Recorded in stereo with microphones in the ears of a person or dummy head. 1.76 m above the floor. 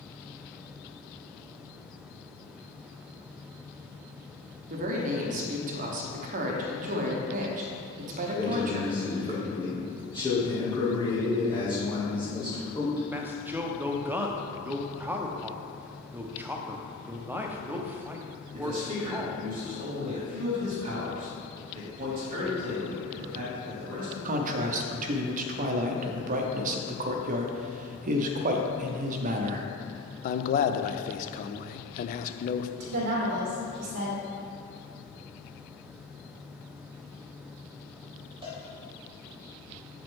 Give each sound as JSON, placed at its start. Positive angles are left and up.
{"t": 4.7, "sound": "a man speaking", "side_deg": -40, "distance_m": 0.8}
{"t": 8.3, "sound": "a man speaking", "side_deg": 25, "distance_m": 2.0}
{"t": 13.1, "sound": "a man speaking", "side_deg": -10, "distance_m": 0.7}
{"t": 18.5, "sound": "a man speaking", "side_deg": -40, "distance_m": 2.5}
{"t": 24.2, "sound": "a man speaking", "side_deg": -45, "distance_m": 0.6}
{"t": 30.2, "sound": "a man speaking", "side_deg": 45, "distance_m": 0.5}
{"t": 32.8, "sound": "a woman speaking", "side_deg": -55, "distance_m": 2.0}
{"t": 38.4, "sound": "a cowbell", "side_deg": -25, "distance_m": 1.1}